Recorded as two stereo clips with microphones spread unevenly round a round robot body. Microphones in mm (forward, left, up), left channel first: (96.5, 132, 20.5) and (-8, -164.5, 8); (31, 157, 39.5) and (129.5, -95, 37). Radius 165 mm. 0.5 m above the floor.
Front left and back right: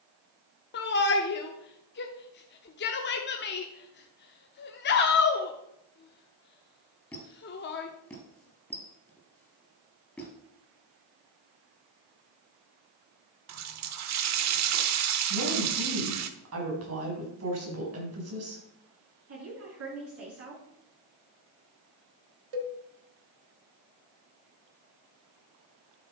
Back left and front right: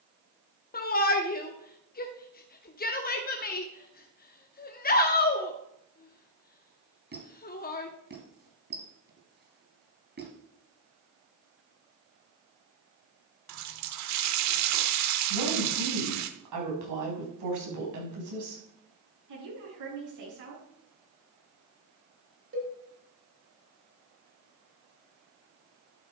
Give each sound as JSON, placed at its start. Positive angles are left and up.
{"t": 0.7, "sound": "a shout", "azimuth_deg": 95, "distance_m": 0.9}
{"t": 7.1, "sound": "a squeak", "azimuth_deg": -15, "distance_m": 4.0}
{"t": 13.5, "sound": "a running tap", "azimuth_deg": -80, "distance_m": 0.9}
{"t": 15.3, "sound": "a woman speaking", "azimuth_deg": -70, "distance_m": 4.5}
{"t": 19.3, "sound": "a woman speaking", "azimuth_deg": -65, "distance_m": 7.0}
{"t": 22.5, "sound": "a cowbell", "azimuth_deg": -135, "distance_m": 1.2}